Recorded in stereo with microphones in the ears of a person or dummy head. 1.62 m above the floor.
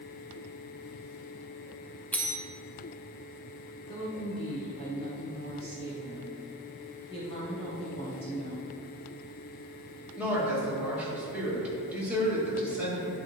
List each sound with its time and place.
2.1 s a bell: 5° left (ahead or behind), 0.9 m
3.9 s a woman speaking: 25° left (ahead or behind), 1.5 m
10.2 s a woman speaking: 5° right (ahead or behind), 2.5 m